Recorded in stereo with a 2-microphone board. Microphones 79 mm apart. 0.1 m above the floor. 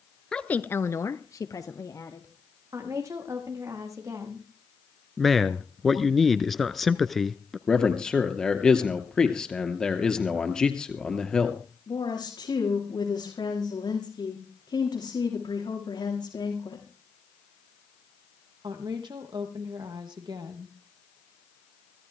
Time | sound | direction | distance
0.3 | a woman speaking | 10° left (ahead or behind) | 1.3 m
2.7 | a woman speaking | 40° right (ahead or behind) | 6.5 m
5.2 | a man speaking | centre (ahead or behind) | 1.1 m
7.7 | a man speaking | 10° left (ahead or behind) | 2.5 m
11.9 | a woman speaking | 65° left (ahead or behind) | 7.5 m
18.6 | a woman speaking | 70° right (ahead or behind) | 4 m